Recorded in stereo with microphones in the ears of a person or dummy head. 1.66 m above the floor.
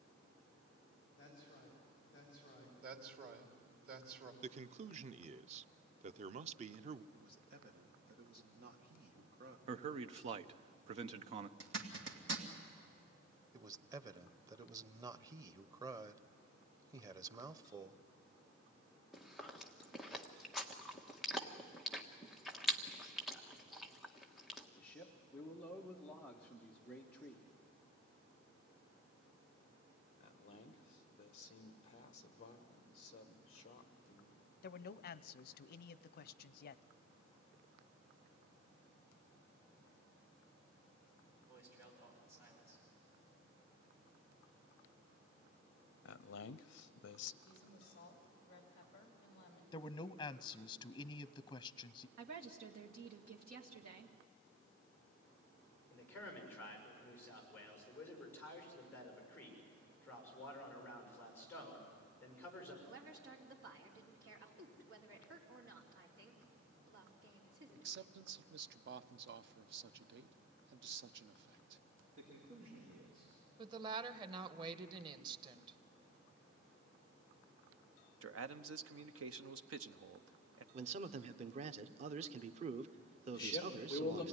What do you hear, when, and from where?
1.2 s a man speaking: 30° left (ahead or behind), 5 m
2.8 s a man speaking: 60° right (ahead or behind), 2.5 m
4.4 s a man speaking: 45° right (ahead or behind), 0.6 m
7.1 s a man speaking: 55° right (ahead or behind), 1.7 m
9.7 s a man speaking: 40° right (ahead or behind), 0.7 m
11.6 s a zipper: 65° right (ahead or behind), 2 m
13.5 s a man speaking: 20° right (ahead or behind), 0.8 m
19.1 s chewing: centre (ahead or behind), 1.3 m
24.8 s a man speaking: 10° left (ahead or behind), 1.3 m
30.2 s a man speaking: 40° left (ahead or behind), 1.5 m
34.6 s a man speaking: 60° left (ahead or behind), 0.6 m
41.4 s a man speaking: 15° right (ahead or behind), 4.5 m
46.0 s a man speaking: 75° left (ahead or behind), 0.7 m
47.4 s a woman speaking: 40° left (ahead or behind), 2.5 m
49.7 s a man speaking: 25° left (ahead or behind), 0.5 m
52.2 s a woman speaking: 55° right (ahead or behind), 1.8 m
55.9 s a man speaking: 15° left (ahead or behind), 6 m
62.8 s a woman speaking: 70° right (ahead or behind), 4 m
67.7 s a man speaking: 65° right (ahead or behind), 0.8 m
72.2 s a man speaking: 55° right (ahead or behind), 3 m
73.6 s a woman speaking: 30° right (ahead or behind), 1.0 m
78.2 s a man speaking: 85° right, 0.8 m
80.7 s a man speaking: 45° right (ahead or behind), 0.8 m
83.3 s a man speaking: 25° left (ahead or behind), 3 m